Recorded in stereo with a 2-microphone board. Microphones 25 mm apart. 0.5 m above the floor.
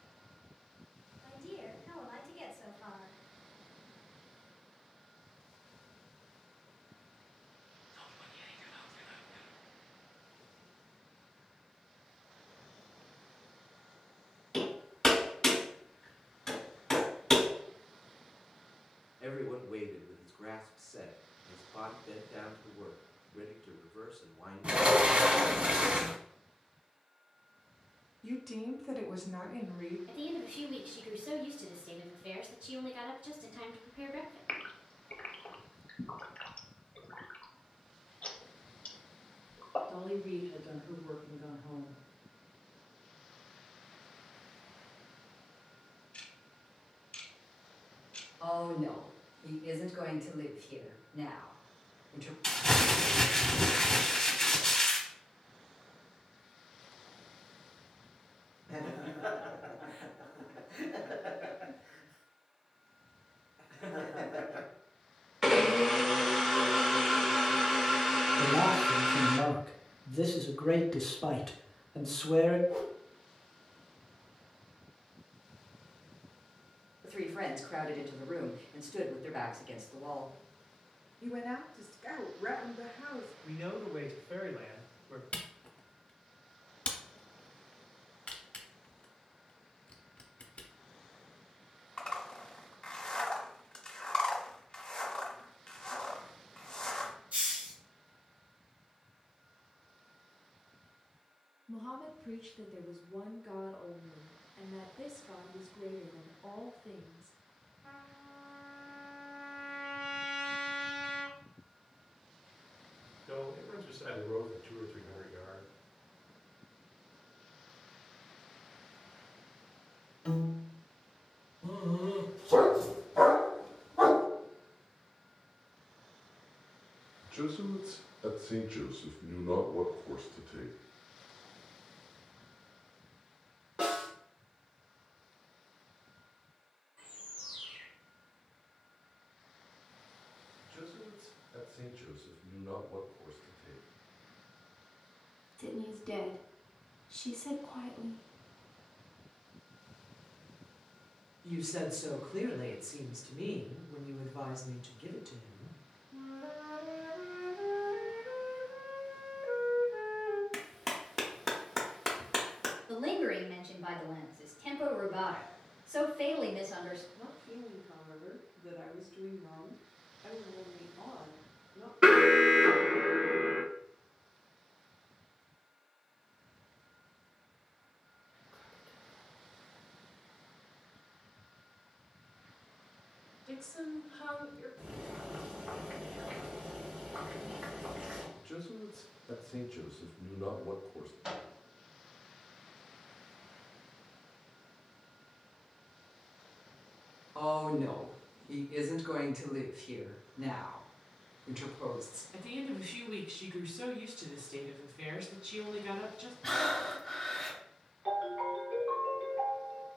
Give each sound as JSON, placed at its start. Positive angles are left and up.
{"t": 1.2, "sound": "a woman speaking", "side_deg": 20, "distance_m": 1.6}
{"t": 7.9, "sound": "whispering", "side_deg": 10, "distance_m": 0.8}
{"t": 14.5, "sound": "hammering", "side_deg": 20, "distance_m": 1.3}
{"t": 19.2, "sound": "a man speaking", "side_deg": 5, "distance_m": 0.8}
{"t": 24.6, "sound": "a sliding door", "side_deg": -60, "distance_m": 0.5}
{"t": 28.2, "sound": "a woman speaking", "side_deg": 0, "distance_m": 0.7}
{"t": 30.1, "sound": "a woman speaking", "side_deg": -60, "distance_m": 1.9}
{"t": 34.5, "sound": "a gasp", "side_deg": 70, "distance_m": 0.5}
{"t": 39.9, "sound": "a woman speaking", "side_deg": -55, "distance_m": 1.6}
{"t": 46.1, "sound": "ticking", "side_deg": 60, "distance_m": 0.6}
{"t": 48.4, "sound": "a woman speaking", "side_deg": -5, "distance_m": 1.4}
{"t": 52.4, "sound": "crumpling", "side_deg": 20, "distance_m": 0.6}
{"t": 58.7, "sound": "laughter", "side_deg": -35, "distance_m": 1.2}
{"t": 65.4, "sound": "a blender", "side_deg": -20, "distance_m": 0.8}
{"t": 68.4, "sound": "a man speaking", "side_deg": 5, "distance_m": 0.7}
{"t": 72.7, "sound": "a whoosh", "side_deg": -35, "distance_m": 0.8}
{"t": 77.0, "sound": "a woman speaking", "side_deg": -30, "distance_m": 0.9}
{"t": 81.2, "sound": "a woman speaking", "side_deg": 10, "distance_m": 0.7}
{"t": 83.4, "sound": "a man speaking", "side_deg": -55, "distance_m": 1.1}
{"t": 85.3, "sound": "a camera shutter", "side_deg": 60, "distance_m": 0.6}
{"t": 92.0, "sound": "a zipper", "side_deg": 35, "distance_m": 0.6}
{"t": 97.3, "sound": "a hiss", "side_deg": -80, "distance_m": 1.0}
{"t": 101.7, "sound": "a woman speaking", "side_deg": -15, "distance_m": 0.9}
{"t": 107.8, "sound": "a trumpet", "side_deg": -25, "distance_m": 1.1}
{"t": 113.3, "sound": "a man speaking", "side_deg": 0, "distance_m": 1.3}
{"t": 120.2, "sound": "a piano", "side_deg": 50, "distance_m": 0.7}
{"t": 121.6, "sound": "a dog barking", "side_deg": -20, "distance_m": 1.2}
{"t": 127.2, "sound": "a man speaking", "side_deg": -55, "distance_m": 1.4}
{"t": 133.8, "sound": "a snare drum", "side_deg": -50, "distance_m": 1.3}
{"t": 137.0, "sound": "a bird", "side_deg": -60, "distance_m": 1.0}
{"t": 140.6, "sound": "a man speaking", "side_deg": -50, "distance_m": 1.1}
{"t": 145.6, "sound": "a woman speaking", "side_deg": 30, "distance_m": 0.8}
{"t": 151.4, "sound": "a woman speaking", "side_deg": -25, "distance_m": 1.0}
{"t": 156.1, "sound": "a flute", "side_deg": -50, "distance_m": 0.5}
{"t": 160.5, "sound": "a clap", "side_deg": 0, "distance_m": 0.6}
{"t": 162.9, "sound": "a woman speaking", "side_deg": -45, "distance_m": 1.5}
{"t": 167.2, "sound": "a woman speaking", "side_deg": -20, "distance_m": 1.0}
{"t": 172.0, "sound": "an alarm", "side_deg": -35, "distance_m": 0.8}
{"t": 178.3, "sound": "whispering", "side_deg": -25, "distance_m": 1.1}
{"t": 183.5, "sound": "a woman speaking", "side_deg": 20, "distance_m": 1.4}
{"t": 184.8, "sound": "boiling", "side_deg": -65, "distance_m": 1.4}
{"t": 188.4, "sound": "a man speaking", "side_deg": 15, "distance_m": 0.7}
{"t": 191.2, "sound": "a microwave", "side_deg": -20, "distance_m": 1.6}
{"t": 197.3, "sound": "a woman speaking", "side_deg": -25, "distance_m": 0.7}
{"t": 202.3, "sound": "a woman speaking", "side_deg": -40, "distance_m": 1.4}
{"t": 206.4, "sound": "breathing", "side_deg": 10, "distance_m": 1.1}
{"t": 208.1, "sound": "a ringtone", "side_deg": -85, "distance_m": 2.0}